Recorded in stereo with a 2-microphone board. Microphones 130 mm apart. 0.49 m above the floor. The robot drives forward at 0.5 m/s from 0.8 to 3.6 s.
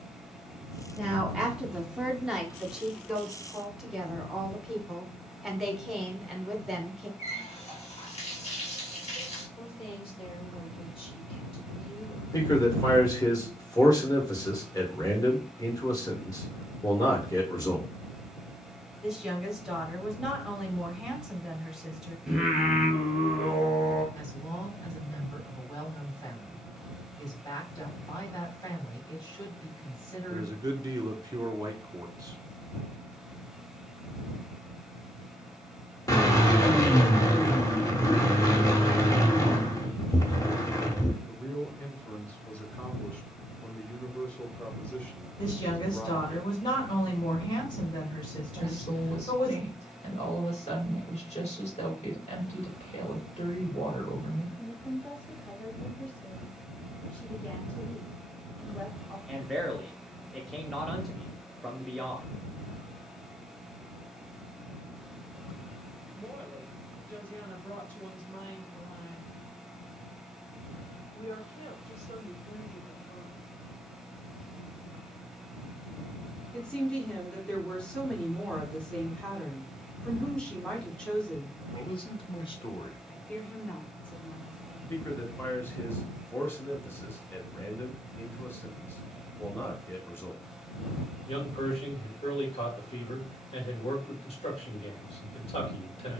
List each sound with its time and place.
1.0 s a woman speaking: 5° right (ahead or behind), 0.8 m
7.2 s a running tap: 55° left (ahead or behind), 1.1 m
9.6 s a woman speaking: 45° left (ahead or behind), 1.8 m
12.3 s a man speaking: 30° left (ahead or behind), 1.7 m
19.0 s a woman speaking: 5° right (ahead or behind), 1.2 m
22.3 s singing: 5° right (ahead or behind), 1.3 m
24.1 s a woman speaking: 25° left (ahead or behind), 3 m
30.3 s a man speaking: 30° right (ahead or behind), 0.8 m
36.1 s a drill: 25° left (ahead or behind), 0.9 m
41.3 s a man speaking: 10° left (ahead or behind), 1.1 m
45.4 s a woman speaking: 35° left (ahead or behind), 2.5 m
48.6 s a woman speaking: 55° left (ahead or behind), 2.5 m
54.6 s a woman speaking: 5° left (ahead or behind), 1.1 m
59.3 s a man speaking: centre (ahead or behind), 0.7 m
66.2 s a woman speaking: 15° left (ahead or behind), 1.4 m
71.2 s a woman speaking: 55° left (ahead or behind), 1.7 m
76.5 s a woman speaking: 5° left (ahead or behind), 1.1 m
81.7 s a man speaking: 40° left (ahead or behind), 0.9 m
83.1 s a woman speaking: 10° left (ahead or behind), 0.7 m
84.9 s a man speaking: 15° left (ahead or behind), 0.9 m
91.3 s a man speaking: 55° left (ahead or behind), 1.8 m